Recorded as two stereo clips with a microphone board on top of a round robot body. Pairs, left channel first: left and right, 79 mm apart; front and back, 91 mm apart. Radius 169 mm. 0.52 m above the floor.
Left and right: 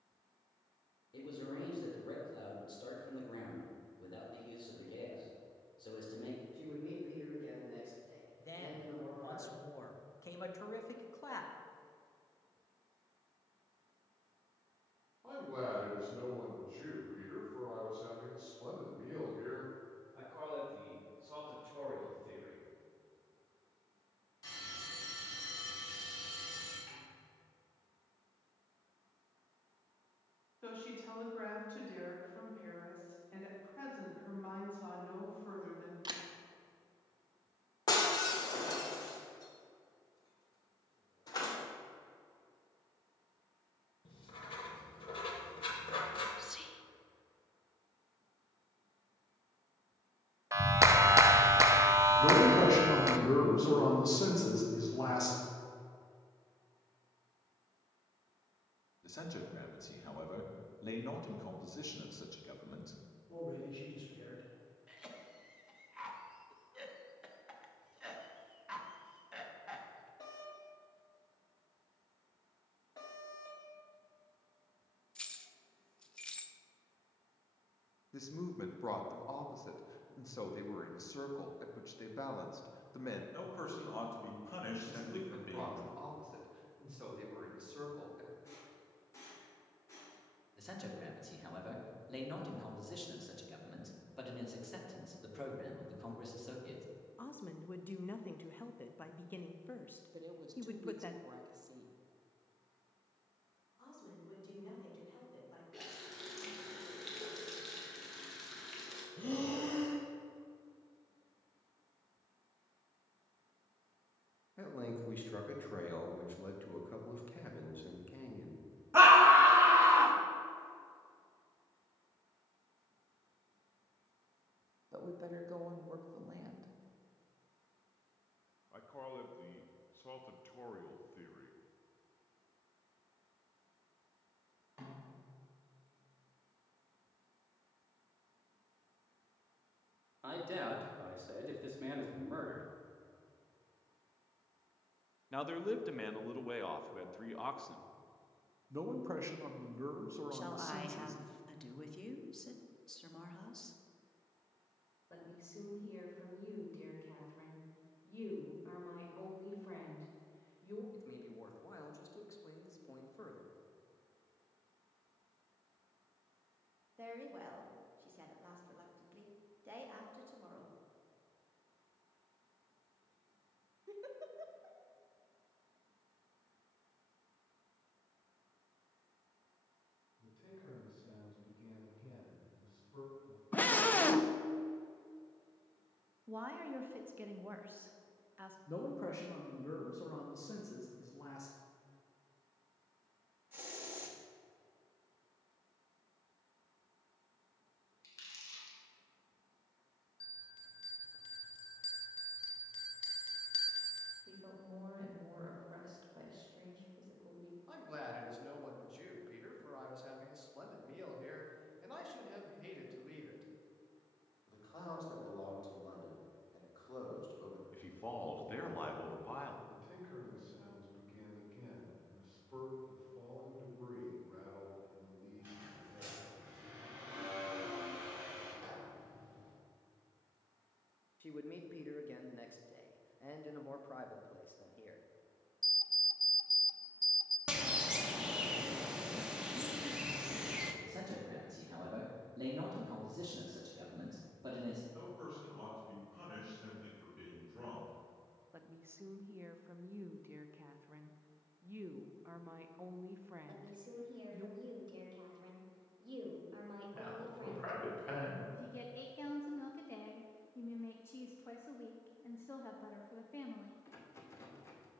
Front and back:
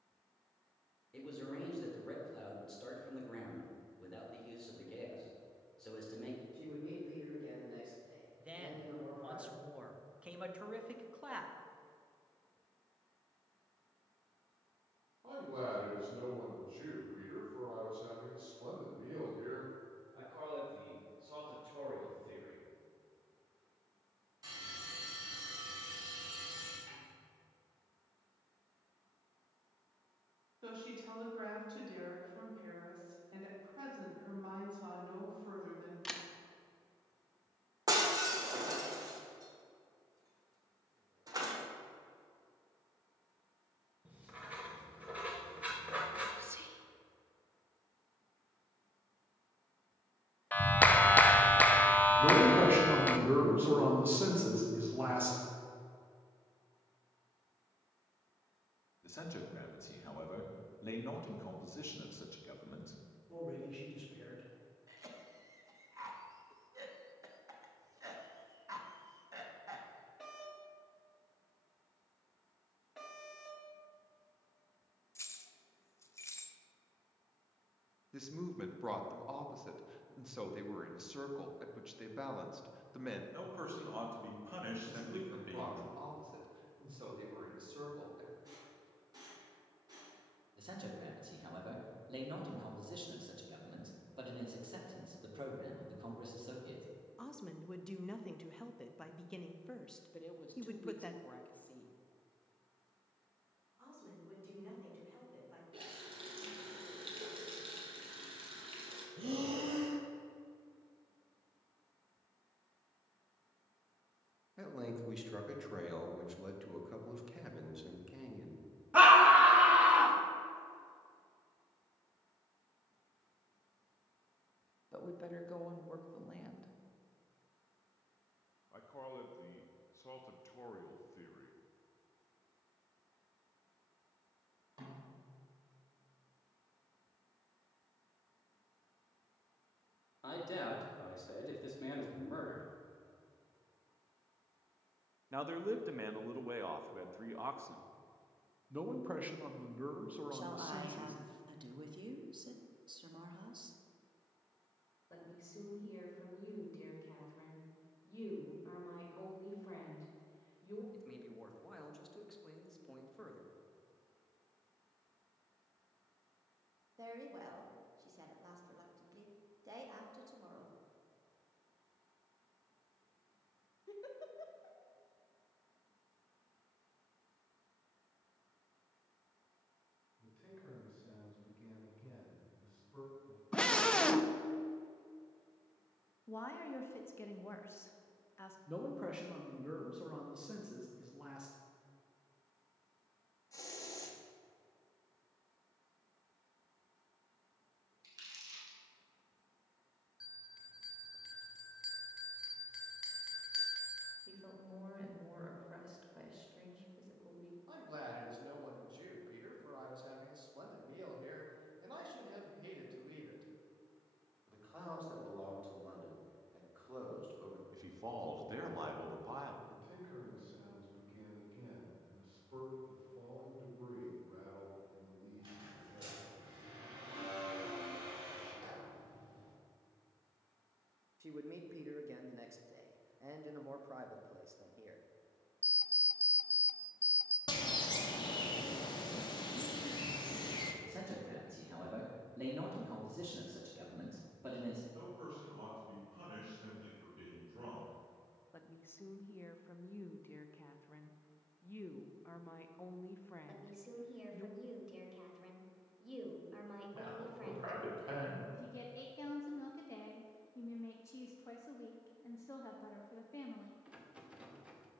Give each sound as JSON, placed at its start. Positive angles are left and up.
{"t": 1.1, "sound": "a man speaking", "azimuth_deg": 85, "distance_m": 2.0}
{"t": 6.5, "sound": "a man speaking", "azimuth_deg": -155, "distance_m": 2.5}
{"t": 8.4, "sound": "a man speaking", "azimuth_deg": 110, "distance_m": 1.0}
{"t": 15.2, "sound": "a man speaking", "azimuth_deg": -165, "distance_m": 1.8}
{"t": 20.1, "sound": "a man speaking", "azimuth_deg": -150, "distance_m": 3.0}
{"t": 24.4, "sound": "a bell", "azimuth_deg": 135, "distance_m": 3.0}
{"t": 26.9, "sound": "a snare drum", "azimuth_deg": -155, "distance_m": 2.5}
{"t": 30.6, "sound": "a woman speaking", "azimuth_deg": 160, "distance_m": 2.5}
{"t": 36.0, "sound": "a camera shutter", "azimuth_deg": -85, "distance_m": 0.8}
{"t": 37.9, "sound": "breaking glass", "azimuth_deg": 130, "distance_m": 1.1}
{"t": 44.0, "sound": "writing", "azimuth_deg": 105, "distance_m": 0.6}
{"t": 46.4, "sound": "whispering", "azimuth_deg": -165, "distance_m": 0.9}
{"t": 50.5, "sound": "a clap", "azimuth_deg": -65, "distance_m": 0.6}
{"t": 52.2, "sound": "a man speaking", "azimuth_deg": 115, "distance_m": 2.0}
{"t": 59.0, "sound": "a man speaking", "azimuth_deg": 55, "distance_m": 1.2}
{"t": 63.3, "sound": "a man speaking", "azimuth_deg": 95, "distance_m": 2.5}
{"t": 64.9, "sound": "a cough", "azimuth_deg": -160, "distance_m": 1.5}
{"t": 70.2, "sound": "a doorbell", "azimuth_deg": 95, "distance_m": 1.7}
{"t": 75.2, "sound": "keys jangling", "azimuth_deg": 20, "distance_m": 0.6}
{"t": 78.1, "sound": "a woman speaking", "azimuth_deg": 100, "distance_m": 0.9}
{"t": 83.3, "sound": "a man speaking", "azimuth_deg": 130, "distance_m": 1.6}
{"t": 84.9, "sound": "a woman speaking", "azimuth_deg": -165, "distance_m": 2.0}
{"t": 88.4, "sound": "a rattle", "azimuth_deg": 140, "distance_m": 2.5}
{"t": 90.6, "sound": "a man speaking", "azimuth_deg": 180, "distance_m": 1.7}
{"t": 97.2, "sound": "a woman speaking", "azimuth_deg": 75, "distance_m": 0.6}
{"t": 100.1, "sound": "a woman speaking", "azimuth_deg": -70, "distance_m": 0.9}
{"t": 103.8, "sound": "a woman speaking", "azimuth_deg": 115, "distance_m": 3.0}
{"t": 105.7, "sound": "a running tap", "azimuth_deg": 180, "distance_m": 1.4}
{"t": 109.2, "sound": "breathing", "azimuth_deg": 160, "distance_m": 0.7}
{"t": 114.6, "sound": "a man speaking", "azimuth_deg": 100, "distance_m": 1.2}
{"t": 118.9, "sound": "a scream", "azimuth_deg": -120, "distance_m": 1.5}
{"t": 124.9, "sound": "a woman speaking", "azimuth_deg": -75, "distance_m": 0.9}
{"t": 128.7, "sound": "a man speaking", "azimuth_deg": 40, "distance_m": 0.7}
{"t": 134.8, "sound": "a snare drum", "azimuth_deg": -150, "distance_m": 3.0}
{"t": 140.2, "sound": "a man speaking", "azimuth_deg": -30, "distance_m": 1.3}
{"t": 145.3, "sound": "a man speaking", "azimuth_deg": 165, "distance_m": 0.7}
{"t": 148.7, "sound": "a man speaking", "azimuth_deg": -115, "distance_m": 0.9}
{"t": 150.3, "sound": "a woman speaking", "azimuth_deg": 175, "distance_m": 1.0}
{"t": 155.1, "sound": "a woman speaking", "azimuth_deg": 45, "distance_m": 1.6}
{"t": 160.9, "sound": "a man speaking", "azimuth_deg": 85, "distance_m": 1.3}
{"t": 167.0, "sound": "a woman speaking", "azimuth_deg": -145, "distance_m": 1.4}
{"t": 173.9, "sound": "a giggle", "azimuth_deg": -45, "distance_m": 0.8}
{"t": 180.2, "sound": "a man speaking", "azimuth_deg": 80, "distance_m": 2.5}
{"t": 183.5, "sound": "a scream", "azimuth_deg": 60, "distance_m": 0.6}
{"t": 186.3, "sound": "a woman speaking", "azimuth_deg": -45, "distance_m": 1.0}
{"t": 188.7, "sound": "a man speaking", "azimuth_deg": 105, "distance_m": 0.9}
{"t": 193.5, "sound": "a hiss", "azimuth_deg": -35, "distance_m": 1.3}
{"t": 198.0, "sound": "crumpling", "azimuth_deg": 135, "distance_m": 2.0}
{"t": 200.2, "sound": "a bell", "azimuth_deg": 95, "distance_m": 0.5}
{"t": 204.3, "sound": "a woman speaking", "azimuth_deg": -110, "distance_m": 1.5}
{"t": 207.7, "sound": "a man speaking", "azimuth_deg": -170, "distance_m": 1.7}
{"t": 214.5, "sound": "a man speaking", "azimuth_deg": 110, "distance_m": 2.0}
{"t": 217.7, "sound": "a man speaking", "azimuth_deg": 150, "distance_m": 1.1}
{"t": 219.6, "sound": "a man speaking", "azimuth_deg": -170, "distance_m": 3.0}
{"t": 225.4, "sound": "a squeak", "azimuth_deg": -155, "distance_m": 2.5}
{"t": 231.2, "sound": "a man speaking", "azimuth_deg": 145, "distance_m": 0.8}
{"t": 235.6, "sound": "an alarm clock", "azimuth_deg": -115, "distance_m": 0.5}
{"t": 237.5, "sound": "a bird", "azimuth_deg": -10, "distance_m": 1.0}
{"t": 240.8, "sound": "a man speaking", "azimuth_deg": -120, "distance_m": 1.3}
{"t": 244.9, "sound": "a man speaking", "azimuth_deg": -170, "distance_m": 3.0}
{"t": 248.5, "sound": "a woman speaking", "azimuth_deg": -50, "distance_m": 0.8}
{"t": 253.5, "sound": "a woman speaking", "azimuth_deg": -100, "distance_m": 1.3}
{"t": 256.9, "sound": "a man speaking", "azimuth_deg": 165, "distance_m": 2.5}
{"t": 258.5, "sound": "a woman speaking", "azimuth_deg": 45, "distance_m": 0.9}
{"t": 263.9, "sound": "a rattle", "azimuth_deg": 110, "distance_m": 1.2}